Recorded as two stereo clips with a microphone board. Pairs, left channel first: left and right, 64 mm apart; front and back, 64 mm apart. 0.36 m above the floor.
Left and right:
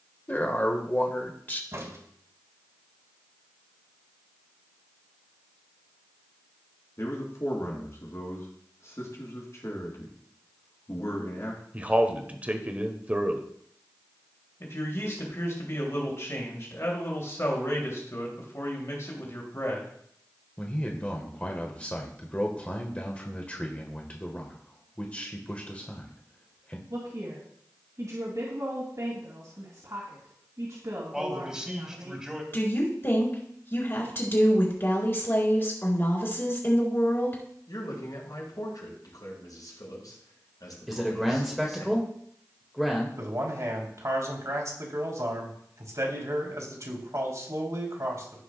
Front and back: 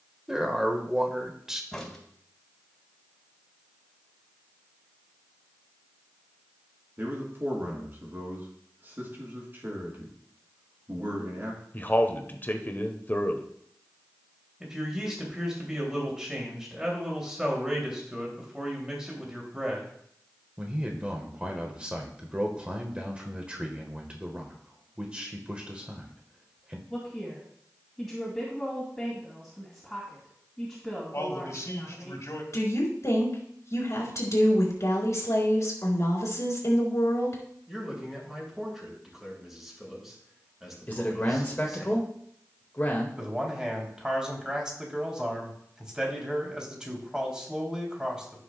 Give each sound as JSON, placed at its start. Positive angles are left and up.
{"t": 0.3, "sound": "a man speaking", "azimuth_deg": 105, "distance_m": 1.2}
{"t": 1.7, "sound": "a crack", "azimuth_deg": -85, "distance_m": 2.5}
{"t": 7.0, "sound": "a man speaking", "azimuth_deg": 125, "distance_m": 3.5}
{"t": 11.7, "sound": "a man speaking", "azimuth_deg": -40, "distance_m": 1.1}
{"t": 14.6, "sound": "a man speaking", "azimuth_deg": 100, "distance_m": 2.0}
{"t": 20.6, "sound": "a man speaking", "azimuth_deg": 130, "distance_m": 1.1}
{"t": 26.9, "sound": "a woman speaking", "azimuth_deg": -85, "distance_m": 2.5}
{"t": 31.1, "sound": "a man speaking", "azimuth_deg": -15, "distance_m": 2.0}
{"t": 32.5, "sound": "a woman speaking", "azimuth_deg": 35, "distance_m": 4.0}
{"t": 37.7, "sound": "a man speaking", "azimuth_deg": 95, "distance_m": 5.5}
{"t": 40.9, "sound": "a man speaking", "azimuth_deg": 0, "distance_m": 1.4}
{"t": 43.2, "sound": "a man speaking", "azimuth_deg": -105, "distance_m": 2.5}